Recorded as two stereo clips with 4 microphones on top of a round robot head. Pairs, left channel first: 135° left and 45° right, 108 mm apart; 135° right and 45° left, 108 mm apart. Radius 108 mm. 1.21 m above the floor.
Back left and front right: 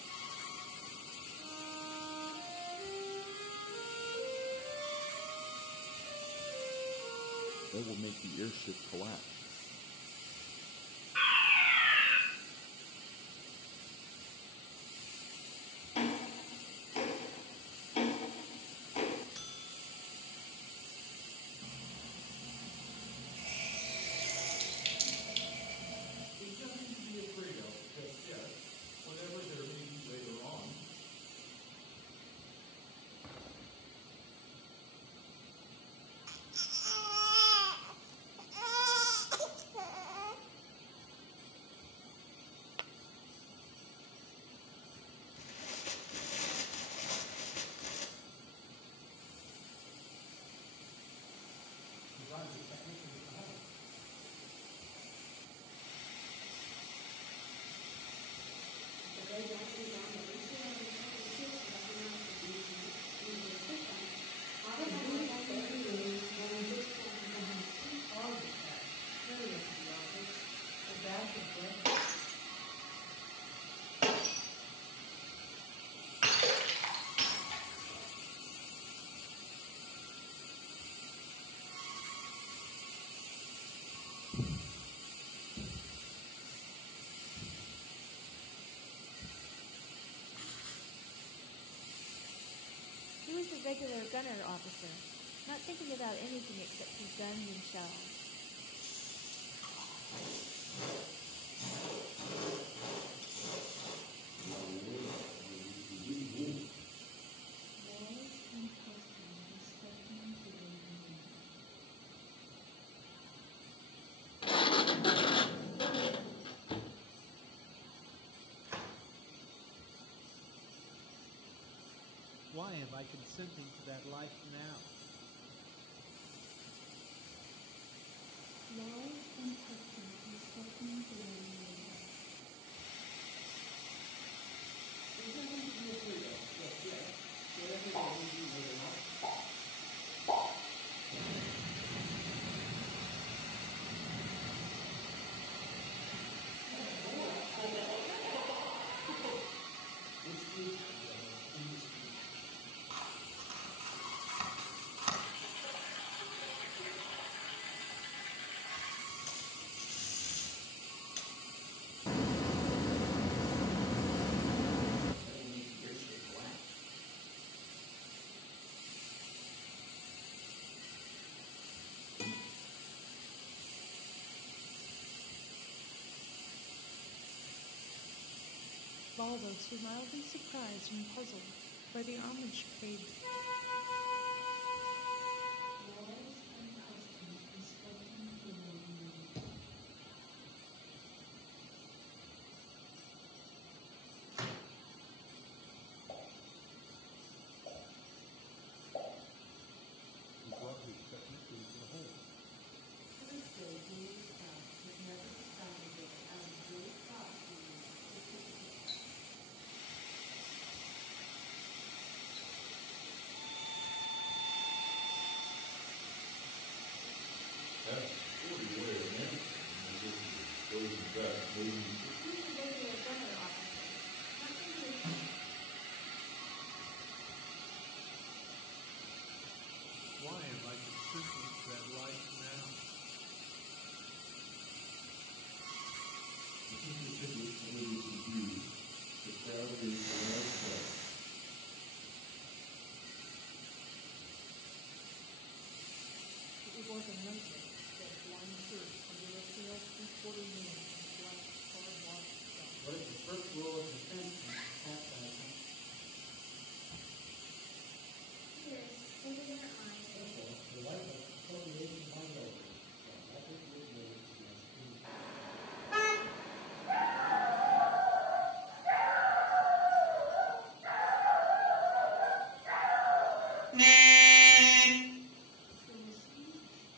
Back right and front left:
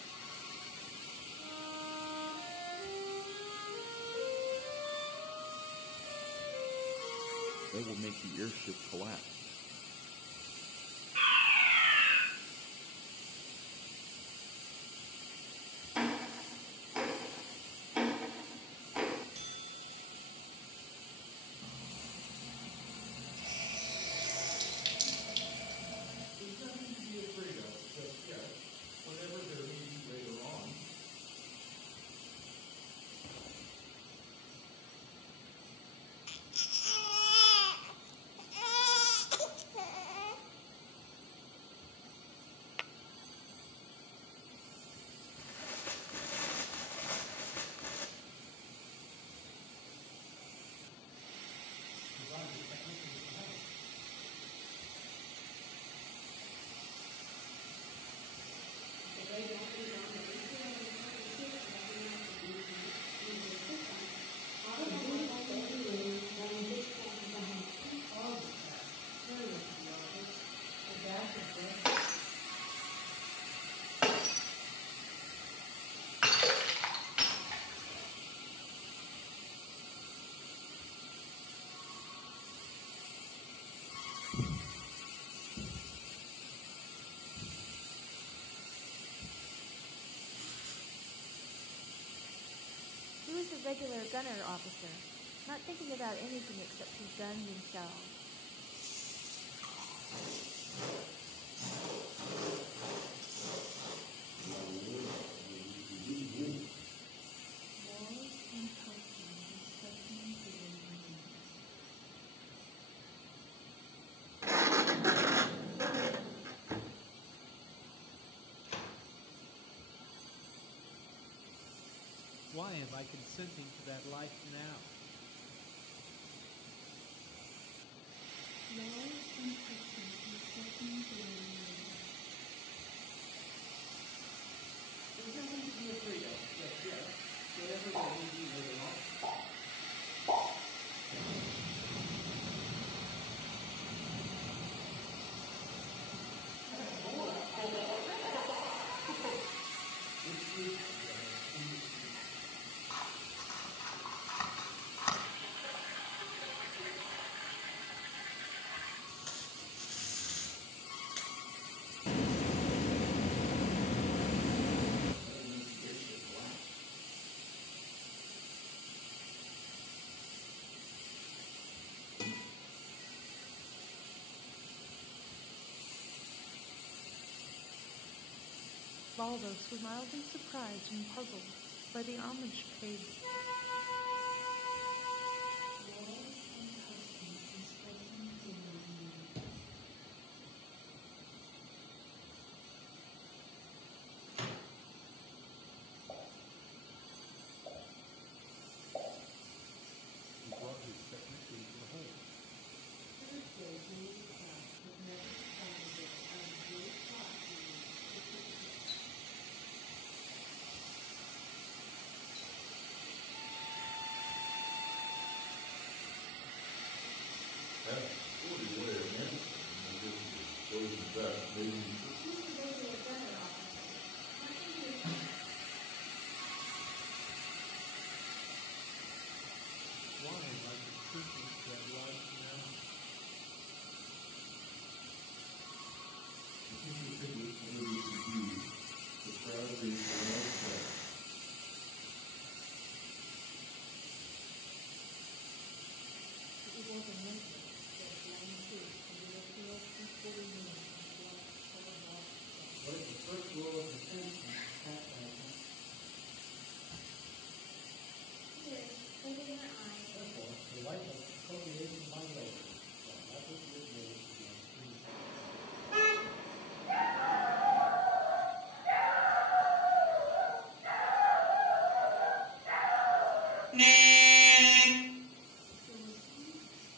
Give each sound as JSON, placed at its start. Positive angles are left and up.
{"t": 1.4, "sound": "a violin", "azimuth_deg": 15, "distance_m": 8.0}
{"t": 7.7, "sound": "a man speaking", "azimuth_deg": 110, "distance_m": 0.6}
{"t": 11.2, "sound": "a fire alarm", "azimuth_deg": 45, "distance_m": 7.5}
{"t": 15.9, "sound": "ticking", "azimuth_deg": 125, "distance_m": 0.7}
{"t": 19.4, "sound": "a buzzer", "azimuth_deg": 50, "distance_m": 1.8}
{"t": 21.6, "sound": "a running tap", "azimuth_deg": -10, "distance_m": 1.7}
{"t": 26.4, "sound": "a man speaking", "azimuth_deg": 100, "distance_m": 6.5}
{"t": 33.2, "sound": "an explosion", "azimuth_deg": -130, "distance_m": 1.4}
{"t": 36.3, "sound": "a baby crying", "azimuth_deg": -105, "distance_m": 0.8}
{"t": 42.8, "sound": "tapping", "azimuth_deg": -50, "distance_m": 0.5}
{"t": 45.4, "sound": "tearing paper", "azimuth_deg": 150, "distance_m": 1.5}
{"t": 52.1, "sound": "a man speaking", "azimuth_deg": 90, "distance_m": 8.0}
{"t": 59.0, "sound": "a woman speaking", "azimuth_deg": 10, "distance_m": 4.0}
{"t": 64.8, "sound": "a woman speaking", "azimuth_deg": 145, "distance_m": 4.5}
{"t": 67.8, "sound": "a woman speaking", "azimuth_deg": 75, "distance_m": 5.5}
{"t": 71.8, "sound": "breaking glass", "azimuth_deg": -40, "distance_m": 4.0}
{"t": 77.4, "sound": "a splash", "azimuth_deg": 105, "distance_m": 5.5}
{"t": 84.3, "sound": "breathing", "azimuth_deg": -165, "distance_m": 0.6}
{"t": 90.3, "sound": "writing", "azimuth_deg": 60, "distance_m": 3.5}
{"t": 93.3, "sound": "a woman speaking", "azimuth_deg": 110, "distance_m": 0.6}
{"t": 98.7, "sound": "chewing", "azimuth_deg": 100, "distance_m": 9.0}
{"t": 104.4, "sound": "a man speaking", "azimuth_deg": 35, "distance_m": 9.0}
{"t": 107.8, "sound": "a woman speaking", "azimuth_deg": -40, "distance_m": 2.5}
{"t": 114.4, "sound": "a sliding door", "azimuth_deg": 105, "distance_m": 0.8}
{"t": 118.7, "sound": "a gunshot", "azimuth_deg": -110, "distance_m": 2.5}
{"t": 122.5, "sound": "a man speaking", "azimuth_deg": -90, "distance_m": 0.6}
{"t": 128.7, "sound": "a woman speaking", "azimuth_deg": 15, "distance_m": 1.9}
{"t": 135.2, "sound": "a man speaking", "azimuth_deg": 135, "distance_m": 2.5}
{"t": 137.9, "sound": "a pop", "azimuth_deg": 110, "distance_m": 7.5}
{"t": 141.1, "sound": "an explosion", "azimuth_deg": -5, "distance_m": 0.6}
{"t": 146.7, "sound": "laughter", "azimuth_deg": -30, "distance_m": 3.0}
{"t": 150.2, "sound": "a man speaking", "azimuth_deg": 145, "distance_m": 6.0}
{"t": 152.9, "sound": "scissors", "azimuth_deg": -70, "distance_m": 3.5}
{"t": 155.2, "sound": "typing on a keyboard", "azimuth_deg": 100, "distance_m": 4.0}
{"t": 159.1, "sound": "tape being pulled", "azimuth_deg": 135, "distance_m": 3.0}
{"t": 162.1, "sound": "a hiss", "azimuth_deg": -165, "distance_m": 0.7}
{"t": 165.2, "sound": "a man speaking", "azimuth_deg": 10, "distance_m": 8.0}
{"t": 172.2, "sound": "a guitar", "azimuth_deg": 170, "distance_m": 3.0}
{"t": 179.2, "sound": "a woman speaking", "azimuth_deg": 145, "distance_m": 0.6}
{"t": 183.2, "sound": "a flute", "azimuth_deg": 175, "distance_m": 5.0}
{"t": 185.8, "sound": "a woman speaking", "azimuth_deg": 15, "distance_m": 7.5}
{"t": 189.3, "sound": "a thud", "azimuth_deg": 80, "distance_m": 8.0}
{"t": 194.3, "sound": "a gunshot", "azimuth_deg": 15, "distance_m": 3.5}
{"t": 196.1, "sound": "a pop", "azimuth_deg": 140, "distance_m": 4.5}
{"t": 200.4, "sound": "a man speaking", "azimuth_deg": 100, "distance_m": 1.1}
{"t": 203.2, "sound": "a woman speaking", "azimuth_deg": 20, "distance_m": 8.5}
{"t": 208.9, "sound": "a running tap", "azimuth_deg": -175, "distance_m": 1.8}
{"t": 213.3, "sound": "a violin", "azimuth_deg": -20, "distance_m": 1.3}
{"t": 217.8, "sound": "a man speaking", "azimuth_deg": -10, "distance_m": 5.0}
{"t": 222.2, "sound": "a woman speaking", "azimuth_deg": 70, "distance_m": 4.5}
{"t": 225.0, "sound": "a snare drum", "azimuth_deg": 0, "distance_m": 6.5}
{"t": 230.2, "sound": "a man speaking", "azimuth_deg": -110, "distance_m": 1.6}
{"t": 236.7, "sound": "a man speaking", "azimuth_deg": -10, "distance_m": 8.5}
{"t": 239.9, "sound": "frying", "azimuth_deg": -70, "distance_m": 4.5}
{"t": 246.7, "sound": "a woman speaking", "azimuth_deg": 55, "distance_m": 1.6}
{"t": 252.8, "sound": "a man speaking", "azimuth_deg": 75, "distance_m": 5.0}
{"t": 254.5, "sound": "a bird", "azimuth_deg": -130, "distance_m": 1.8}
{"t": 256.9, "sound": "a camera shutter", "azimuth_deg": -10, "distance_m": 1.3}
{"t": 258.5, "sound": "a woman speaking", "azimuth_deg": 150, "distance_m": 4.0}
{"t": 260.1, "sound": "a man speaking", "azimuth_deg": -40, "distance_m": 6.0}
{"t": 265.0, "sound": "a car horn", "azimuth_deg": 50, "distance_m": 5.0}
{"t": 266.9, "sound": "a dog barking", "azimuth_deg": 20, "distance_m": 7.5}
{"t": 273.7, "sound": "a car horn", "azimuth_deg": 10, "distance_m": 2.5}
{"t": 275.7, "sound": "a woman speaking", "azimuth_deg": 140, "distance_m": 3.0}